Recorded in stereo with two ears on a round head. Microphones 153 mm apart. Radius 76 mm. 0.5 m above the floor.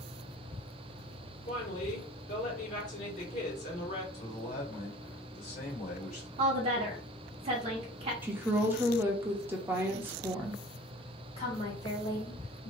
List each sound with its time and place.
1.5 s a woman speaking: 45° left (ahead or behind), 1.6 m
4.1 s a man speaking: 50° left (ahead or behind), 2 m
6.4 s a woman speaking: 35° right (ahead or behind), 0.8 m
8.2 s a woman speaking: 15° right (ahead or behind), 0.7 m
11.4 s a woman speaking: 30° left (ahead or behind), 1.9 m